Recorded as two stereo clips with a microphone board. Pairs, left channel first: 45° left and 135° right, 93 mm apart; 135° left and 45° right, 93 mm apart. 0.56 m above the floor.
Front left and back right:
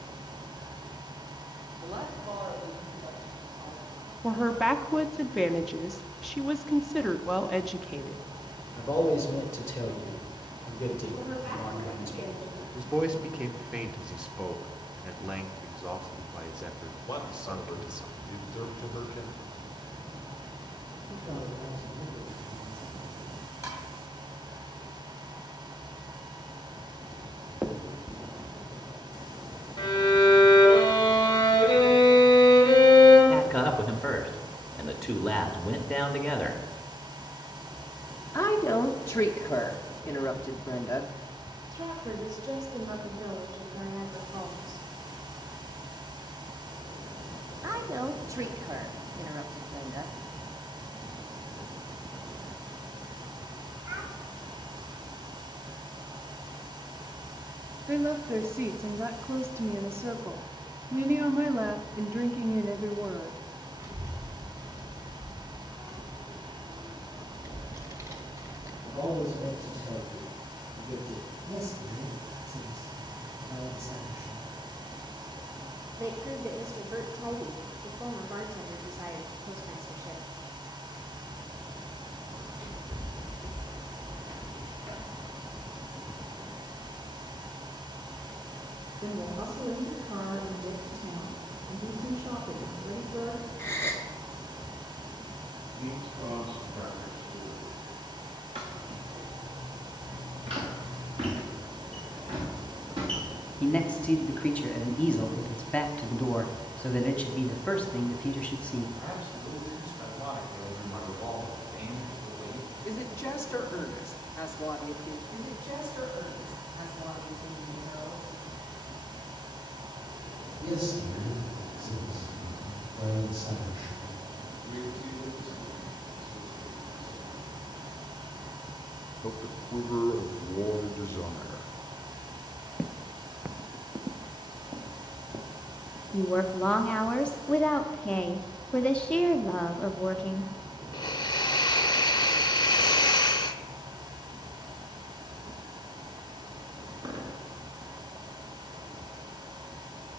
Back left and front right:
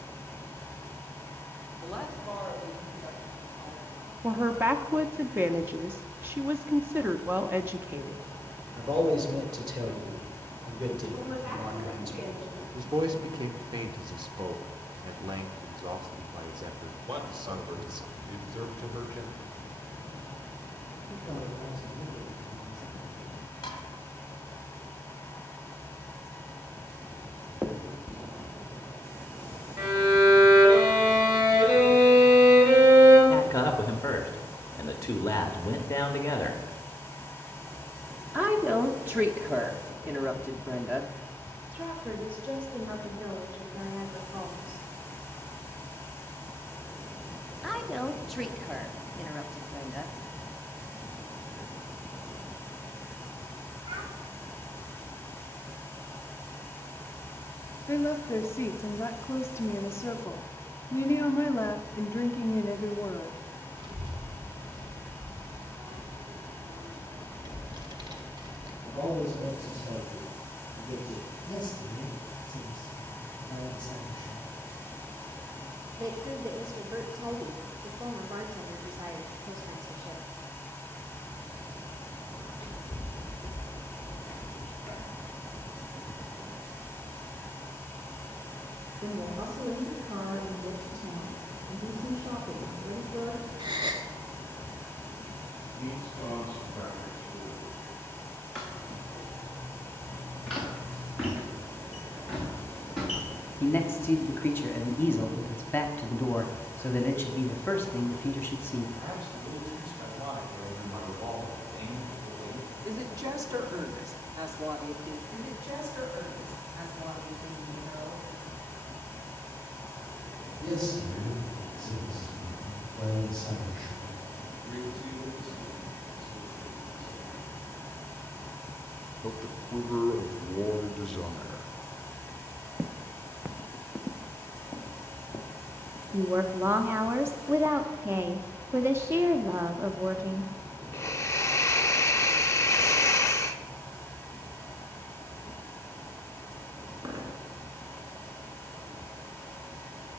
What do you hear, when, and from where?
1.8 s a woman speaking: 135° right, 1.1 m; by 4.1 s 155° right, 4 m
4.2 s a woman speaking: 50° right, 0.6 m
8.8 s a man speaking: 15° right, 2 m
11.1 s a woman speaking: 135° right, 5 m
12.7 s a man speaking: 60° right, 1.0 m
17.1 s a man speaking: 5° right, 1.7 m
21.1 s a man speaking: 135° right, 5 m
23.6 s dishes clattering: 170° left, 1.7 m
27.6 s a finger snap: 90° right, 0.7 m
29.8 s a violin: straight ahead, 2.5 m
33.3 s a man speaking: 135° left, 0.8 m
38.3 s a woman speaking: 5° left, 0.7 m
41.7 s a woman speaking: 110° right, 1.6 m
47.6 s a woman speaking: 135° right, 0.8 m
53.9 s a child speaking: 75° right, 2 m
57.9 s a woman speaking: 175° left, 0.7 m
63.8 s a child speaking: 80° right, 2.0 m
68.8 s a man speaking: straight behind, 4 m
71.5 s a man speaking: 175° left, 4 m
76.0 s a woman speaking: 85° right, 1.1 m
82.3 s running footsteps: 165° right, 4.5 m; by 89.5 s 115° right, 6 m
89.0 s a woman speaking: 90° right, 1.4 m
93.6 s a gasp: 15° right, 1.2 m
95.8 s a man speaking: 165° right, 4 m
98.5 s footsteps: 140° right, 2.5 m; by 103.2 s 135° right, 5 m
103.6 s a man speaking: 105° left, 1.1 m
109.0 s a man speaking: 65° right, 3.5 m
112.8 s a woman speaking: 10° right, 1.1 m
115.3 s a woman speaking: 110° right, 3.5 m
120.6 s a man speaking: 145° right, 3.5 m
124.6 s a man speaking: 140° right, 5 m
129.2 s a man speaking: 55° left, 0.8 m
132.8 s footsteps: 25° right, 0.6 m; by 136.9 s 165° right, 1.9 m
136.1 s a woman speaking: 20° right, 0.7 m
140.9 s a hiss: 80° left, 0.5 m
147.0 s a dropped coin: 95° right, 1.6 m